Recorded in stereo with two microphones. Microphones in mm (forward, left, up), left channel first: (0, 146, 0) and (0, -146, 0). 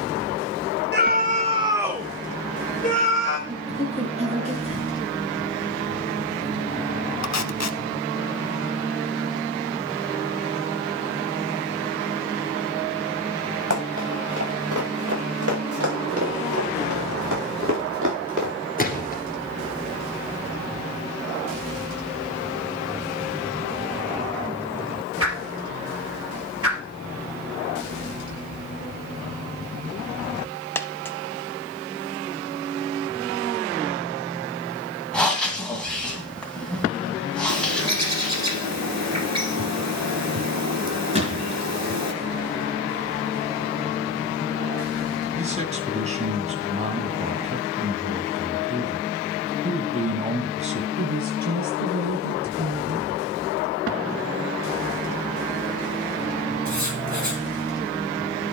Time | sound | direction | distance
0.9 | a scream | 35° right (ahead or behind) | 1.4 m
3.5 | a man speaking | 20° right (ahead or behind) | 3.5 m
7.2 | tape being pulled | 65° left (ahead or behind) | 0.6 m
13.7 | running footsteps | 60° right (ahead or behind) | 7.5 m
18.8 | a gunshot | 30° left (ahead or behind) | 2.5 m
25.2 | a whoosh | 50° right (ahead or behind) | 3.5 m
30.8 | a dropped coin | 10° left (ahead or behind) | 0.6 m
35.1 | breathing | 5° left (ahead or behind) | 2.5 m
37.5 | a bird | 65° right (ahead or behind) | 2 m
41.1 | a gunshot | 20° right (ahead or behind) | 4.5 m
45.4 | a man speaking | 25° right (ahead or behind) | 2 m
51.0 | a woman speaking | 65° right (ahead or behind) | 5.5 m
56.6 | writing | 35° right (ahead or behind) | 6 m